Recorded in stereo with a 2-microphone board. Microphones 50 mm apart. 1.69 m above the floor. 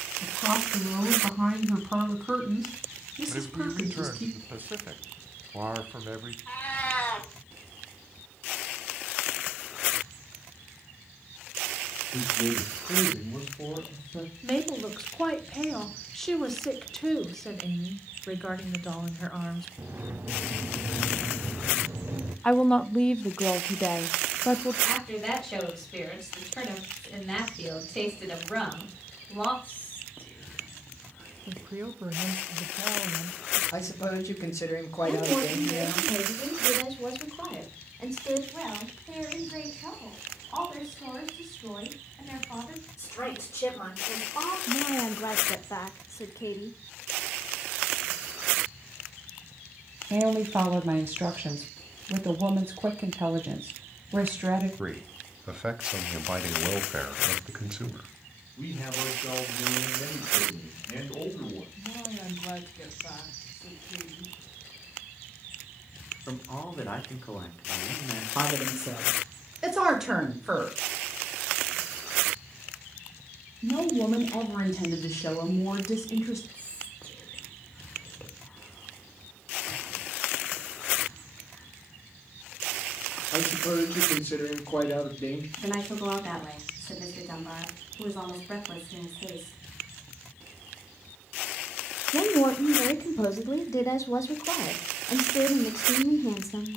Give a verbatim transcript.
across the road behind her parlor curtains. This but is if perfect. we return keep... to the Pacific, far from every... Mabel looks quite pale. She was sick too, said Amy, regarding the doll in her arms. I will not leave the girl today, but will... After that show of spirits, the turnips in that field tasted of rum. Lots... The I suppose you consider him quite out of danger. Did as was required, and stood well. They are in great trouble. All their stores destroyed, and their father strikes chipmunks and all. My, I'm glad to get back, said Katie. Naomi followed my instructions with a woman's quick intelligence, where strategy... Three, effects on the abiding welfare of the consumer. We have ourselves doing many children and older ones. My, I'm glad to get back, said Katie. From all that I can collect, a young man potted himself. It's our turn first. No woman ever intended to show a more disinterested. I suppose you consider him quite out of danger. Then I shall go out that way, said Mister Dunbar, who was almost breathless in his haste. Young Morton very composedly did as was required, and stood an extremely handsome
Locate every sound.
0.2 s a woman speaking: 5° right (ahead or behind), 1.4 m
3.3 s a man speaking: 35° right (ahead or behind), 0.8 m
6.5 s a cat meowing: 40° left (ahead or behind), 1.9 m
12.1 s a man speaking: 30° left (ahead or behind), 1.6 m
14.4 s a woman speaking: 10° left (ahead or behind), 1.2 m
19.8 s a sliding door: 45° right (ahead or behind), 0.8 m
22.4 s a woman speaking: 20° left (ahead or behind), 0.5 m
24.8 s a woman speaking: 15° left (ahead or behind), 2.5 m
29.6 s whispering: 35° left (ahead or behind), 1.2 m
31.5 s a woman speaking: 40° right (ahead or behind), 0.6 m
33.7 s a man speaking: 80° left, 1.5 m
35.0 s a woman speaking: 15° left (ahead or behind), 1.7 m
38.5 s a woman speaking: 10° left (ahead or behind), 3.5 m
43.0 s a woman speaking: 75° left (ahead or behind), 6 m
44.7 s a woman speaking: 75° left (ahead or behind), 0.9 m
50.1 s a woman speaking: 35° right (ahead or behind), 0.8 m
54.8 s a man speaking: 15° right (ahead or behind), 0.9 m
58.6 s a man speaking: 65° left (ahead or behind), 2.5 m
61.8 s a woman speaking: 50° left (ahead or behind), 2.0 m
66.3 s a man speaking: 40° left (ahead or behind), 1.7 m
68.3 s a woman speaking: 10° right (ahead or behind), 1.1 m
73.6 s a woman speaking: 85° left, 1.5 m
76.5 s whispering: 30° left (ahead or behind), 2 m
83.3 s a man speaking: 45° left (ahead or behind), 2.5 m
85.6 s a woman speaking: 10° left (ahead or behind), 3 m
92.1 s a woman speaking: 85° left, 1.1 m